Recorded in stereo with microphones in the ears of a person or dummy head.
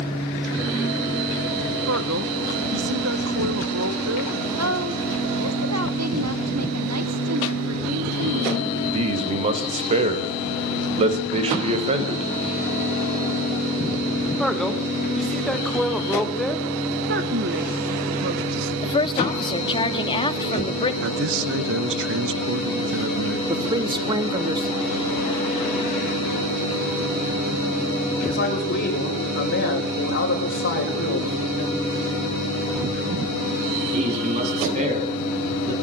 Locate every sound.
1.9 s a man speaking: 70° right (ahead or behind), 2.5 m
4.6 s a woman speaking: 80° right, 2 m
8.8 s a man speaking: 40° right (ahead or behind), 4.5 m
14.4 s a man speaking: 5° right (ahead or behind), 4 m
17.1 s a woman speaking: 50° right (ahead or behind), 1.7 m
18.8 s a woman speaking: 35° left (ahead or behind), 2 m
21.0 s a man speaking: 70° right (ahead or behind), 0.8 m
23.5 s a man speaking: 25° right (ahead or behind), 2 m
28.3 s a man speaking: 50° left (ahead or behind), 6 m
33.8 s a man speaking: 30° right (ahead or behind), 9 m